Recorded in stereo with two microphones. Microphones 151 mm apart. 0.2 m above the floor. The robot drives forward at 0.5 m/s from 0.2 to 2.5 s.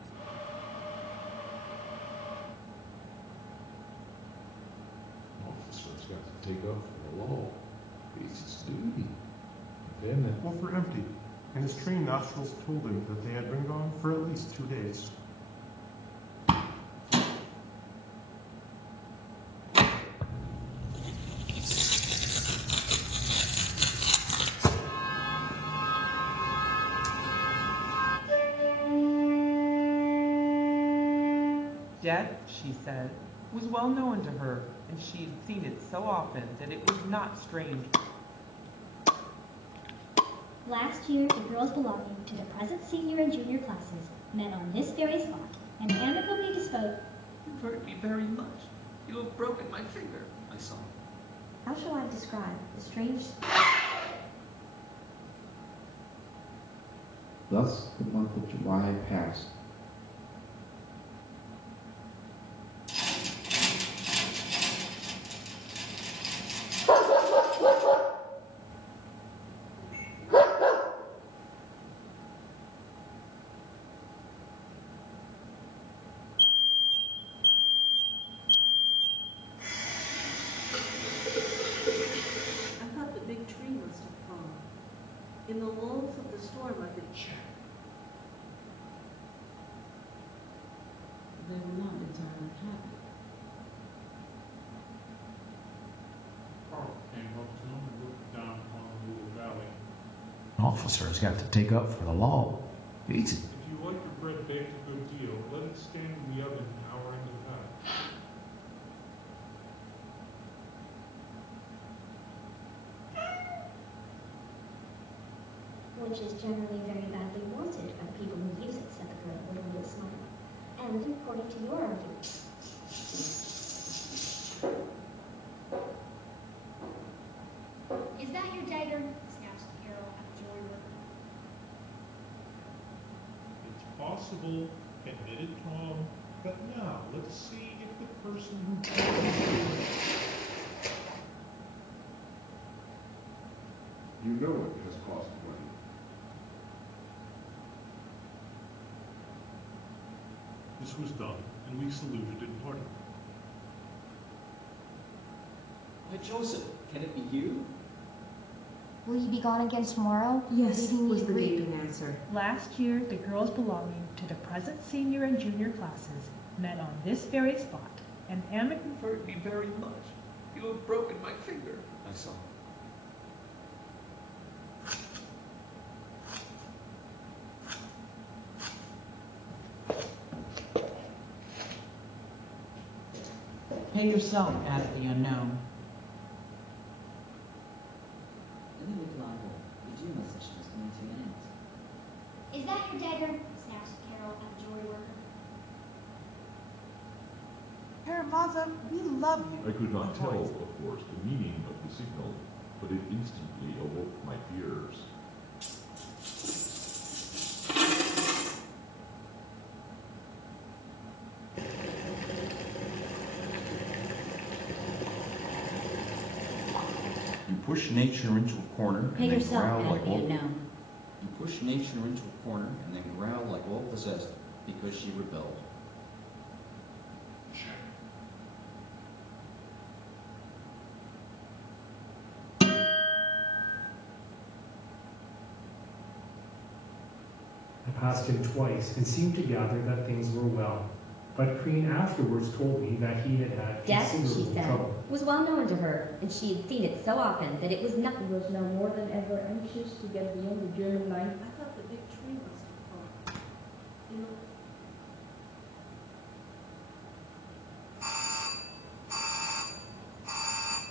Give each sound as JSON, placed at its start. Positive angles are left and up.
{"t": 5.4, "sound": "a man speaking", "side_deg": 40, "distance_m": 3.0}
{"t": 10.4, "sound": "a man speaking", "side_deg": 20, "distance_m": 1.9}
{"t": 16.5, "sound": "a door slam", "side_deg": -40, "distance_m": 0.9}
{"t": 20.2, "sound": "tearing paper", "side_deg": 40, "distance_m": 1.0}
{"t": 24.6, "sound": "an alarm", "side_deg": 25, "distance_m": 1.6}
{"t": 28.3, "sound": "a flute", "side_deg": 60, "distance_m": 7.0}
{"t": 32.0, "sound": "a woman speaking", "side_deg": -15, "distance_m": 1.2}
{"t": 36.9, "sound": "a pop", "side_deg": 55, "distance_m": 0.6}
{"t": 40.7, "sound": "a woman speaking", "side_deg": -40, "distance_m": 1.8}
{"t": 45.9, "sound": "a guitar", "side_deg": 70, "distance_m": 4.0}
{"t": 47.5, "sound": "a man speaking", "side_deg": 0, "distance_m": 3.0}
{"t": 51.7, "sound": "a woman speaking", "side_deg": -20, "distance_m": 1.4}
{"t": 53.4, "sound": "a zipper", "side_deg": 5, "distance_m": 2.5}
{"t": 57.5, "sound": "a man speaking", "side_deg": 45, "distance_m": 3.0}
{"t": 62.9, "sound": "a rattle", "side_deg": 0, "distance_m": 1.7}
{"t": 66.9, "sound": "a dog barking", "side_deg": 30, "distance_m": 2.0}
{"t": 69.9, "sound": "a microwave", "side_deg": -25, "distance_m": 7.5}
{"t": 76.4, "sound": "a fire alarm", "side_deg": -20, "distance_m": 8.0}
{"t": 79.6, "sound": "a running tap", "side_deg": 10, "distance_m": 7.5}
{"t": 82.8, "sound": "a woman speaking", "side_deg": 0, "distance_m": 4.0}
{"t": 87.1, "sound": "whispering", "side_deg": 40, "distance_m": 4.0}
{"t": 91.4, "sound": "a woman speaking", "side_deg": 35, "distance_m": 3.0}
{"t": 96.7, "sound": "a man speaking", "side_deg": 0, "distance_m": 6.5}
{"t": 100.6, "sound": "a man speaking", "side_deg": 20, "distance_m": 1.1}
{"t": 103.5, "sound": "a man speaking", "side_deg": 45, "distance_m": 3.5}
{"t": 107.8, "sound": "a gasp", "side_deg": 75, "distance_m": 6.0}
{"t": 113.1, "sound": "a cat meowing", "side_deg": -80, "distance_m": 7.0}
{"t": 116.0, "sound": "a woman speaking", "side_deg": -65, "distance_m": 6.0}
{"t": 122.2, "sound": "a dropped coin", "side_deg": 60, "distance_m": 3.0}
{"t": 124.6, "sound": "a snare drum", "side_deg": -30, "distance_m": 6.0}
{"t": 128.2, "sound": "a woman speaking", "side_deg": -70, "distance_m": 4.5}
{"t": 133.6, "sound": "a man speaking", "side_deg": -65, "distance_m": 3.5}
{"t": 138.8, "sound": "a splash", "side_deg": 75, "distance_m": 2.0}
{"t": 144.2, "sound": "a man speaking", "side_deg": -70, "distance_m": 7.5}
{"t": 150.8, "sound": "a man speaking", "side_deg": 0, "distance_m": 2.5}
{"t": 156.1, "sound": "a man speaking", "side_deg": -30, "distance_m": 4.5}
{"t": 159.1, "sound": "a woman speaking", "side_deg": 30, "distance_m": 1.1}
{"t": 160.5, "sound": "a woman speaking", "side_deg": 25, "distance_m": 3.0}
{"t": 162.3, "sound": "a woman speaking", "side_deg": 5, "distance_m": 1.3}
{"t": 168.8, "sound": "a man speaking", "side_deg": -5, "distance_m": 3.0}
{"t": 174.8, "sound": "scissors", "side_deg": -15, "distance_m": 1.4}
{"t": 179.5, "sound": "footsteps", "side_deg": 25, "distance_m": 2.0}
{"t": 183.9, "sound": "a woman speaking", "side_deg": -30, "distance_m": 2.0}
{"t": 188.8, "sound": "a man speaking", "side_deg": -35, "distance_m": 6.0}
{"t": 192.5, "sound": "a woman speaking", "side_deg": 35, "distance_m": 4.5}
{"t": 198.1, "sound": "a woman speaking", "side_deg": 25, "distance_m": 1.0}
{"t": 199.6, "sound": "a man speaking", "side_deg": 20, "distance_m": 1.8}
{"t": 205.6, "sound": "a dropped coin", "side_deg": -45, "distance_m": 5.5}
{"t": 211.6, "sound": "boiling", "side_deg": 60, "distance_m": 1.5}
{"t": 217.5, "sound": "a man speaking", "side_deg": 15, "distance_m": 1.6}
{"t": 219.2, "sound": "a woman speaking", "side_deg": -15, "distance_m": 3.5}
{"t": 221.2, "sound": "a man speaking", "side_deg": -35, "distance_m": 2.5}
{"t": 227.5, "sound": "whispering", "side_deg": -20, "distance_m": 4.0}
{"t": 232.6, "sound": "a guitar", "side_deg": 40, "distance_m": 2.0}
{"t": 237.8, "sound": "a man speaking", "side_deg": 20, "distance_m": 5.0}
{"t": 243.9, "sound": "a woman speaking", "side_deg": -45, "distance_m": 3.5}
{"t": 248.2, "sound": "a woman speaking", "side_deg": 0, "distance_m": 3.5}
{"t": 251.4, "sound": "a woman speaking", "side_deg": 0, "distance_m": 6.5}
{"t": 253.3, "sound": "snoring", "side_deg": -25, "distance_m": 2.0}
{"t": 258.0, "sound": "a doorbell", "side_deg": -15, "distance_m": 2.5}